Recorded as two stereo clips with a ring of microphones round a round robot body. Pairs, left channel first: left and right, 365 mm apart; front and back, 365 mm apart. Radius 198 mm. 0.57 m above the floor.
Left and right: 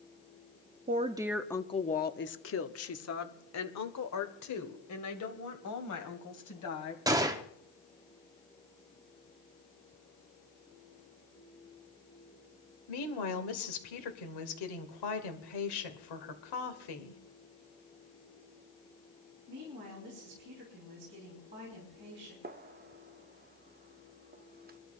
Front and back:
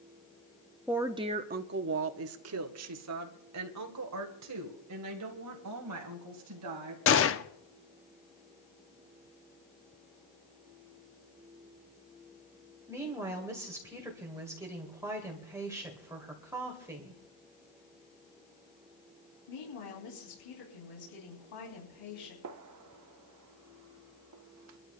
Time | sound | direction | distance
0.9 | a woman speaking | 95° right | 0.7 m
7.1 | a gunshot | 15° right | 0.8 m
12.9 | a woman speaking | 95° left | 2.5 m
19.5 | a woman speaking | 25° right | 4.5 m
22.4 | a gunshot | 150° right | 1.0 m